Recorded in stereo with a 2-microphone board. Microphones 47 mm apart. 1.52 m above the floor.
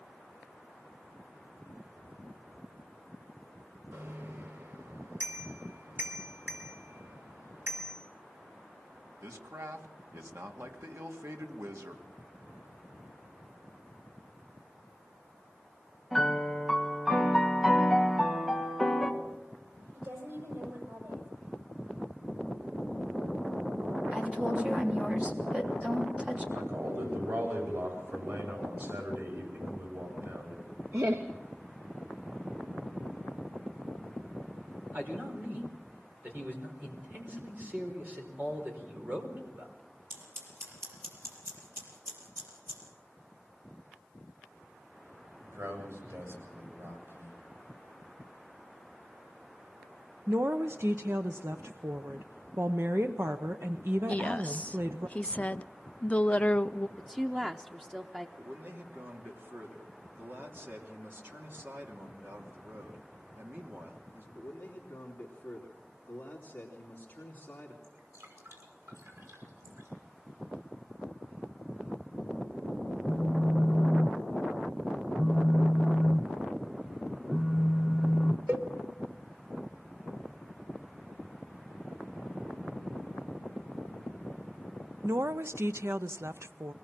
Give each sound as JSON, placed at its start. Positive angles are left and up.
{"t": 3.9, "sound": "a bicycle bell", "side_deg": -70, "distance_m": 4.5}
{"t": 9.2, "sound": "a man speaking", "side_deg": -80, "distance_m": 2.0}
{"t": 16.1, "sound": "a piano", "side_deg": -5, "distance_m": 2.0}
{"t": 19.9, "sound": "a woman speaking", "side_deg": -70, "distance_m": 6.0}
{"t": 24.1, "sound": "a woman speaking", "side_deg": -30, "distance_m": 3.0}
{"t": 26.6, "sound": "a man speaking", "side_deg": -65, "distance_m": 5.0}
{"t": 30.9, "sound": "laughter", "side_deg": -80, "distance_m": 1.2}
{"t": 34.9, "sound": "a man speaking", "side_deg": -45, "distance_m": 4.5}
{"t": 40.1, "sound": "scissors", "side_deg": -70, "distance_m": 5.5}
{"t": 45.4, "sound": "a man speaking", "side_deg": -70, "distance_m": 8.0}
{"t": 50.3, "sound": "a woman speaking", "side_deg": -60, "distance_m": 0.8}
{"t": 54.1, "sound": "a woman speaking", "side_deg": 25, "distance_m": 0.5}
{"t": 57.0, "sound": "a woman speaking", "side_deg": -15, "distance_m": 0.6}
{"t": 58.4, "sound": "a man speaking", "side_deg": -55, "distance_m": 2.5}
{"t": 64.3, "sound": "a man speaking", "side_deg": 30, "distance_m": 3.0}
{"t": 67.8, "sound": "dripping", "side_deg": -75, "distance_m": 5.5}
{"t": 73.0, "sound": "a phone buzzing", "side_deg": -5, "distance_m": 0.7}
{"t": 78.5, "sound": "a cowbell", "side_deg": -40, "distance_m": 1.5}
{"t": 85.0, "sound": "a woman speaking", "side_deg": -70, "distance_m": 0.7}